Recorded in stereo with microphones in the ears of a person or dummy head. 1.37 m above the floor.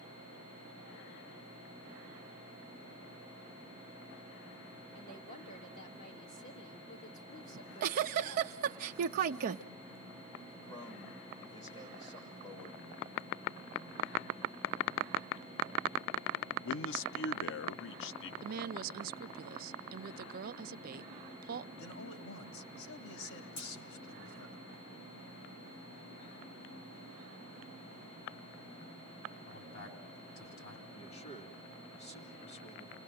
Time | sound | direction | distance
4.9 | a woman speaking | 40° left (ahead or behind) | 3 m
7.5 | a giggle | 55° right (ahead or behind) | 0.7 m
10.5 | a man speaking | 25° left (ahead or behind) | 6.5 m
16.6 | a man speaking | 70° left (ahead or behind) | 0.6 m
18.4 | a woman speaking | 50° right (ahead or behind) | 0.6 m
21.8 | a man speaking | 85° left | 3 m
23.6 | a clunk | 85° left | 4.5 m
29.5 | a man speaking | 70° left (ahead or behind) | 8 m
30.9 | a man speaking | 35° left (ahead or behind) | 3.5 m